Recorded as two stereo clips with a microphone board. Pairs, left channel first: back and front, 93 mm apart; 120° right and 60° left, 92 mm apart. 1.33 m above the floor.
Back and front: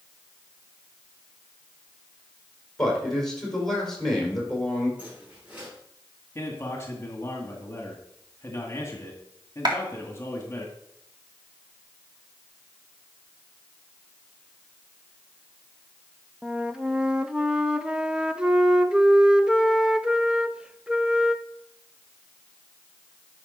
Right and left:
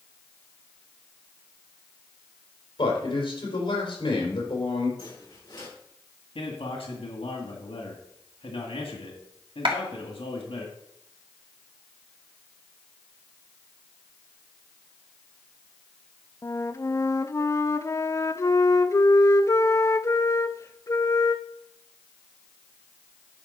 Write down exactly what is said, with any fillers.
But it is to the last name that belonged. Kenneth Fox had been alarmed by the letter, had not answered it, and thought that it was always better.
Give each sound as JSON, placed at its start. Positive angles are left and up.
{"t": 2.8, "sound": "a man speaking", "azimuth_deg": -95, "distance_m": 4.5}
{"t": 5.0, "sound": "a squeak", "azimuth_deg": -75, "distance_m": 7.0}
{"t": 6.3, "sound": "a man speaking", "azimuth_deg": -120, "distance_m": 2.0}
{"t": 9.7, "sound": "a clap", "azimuth_deg": 40, "distance_m": 1.9}
{"t": 16.4, "sound": "a flute", "azimuth_deg": -75, "distance_m": 0.6}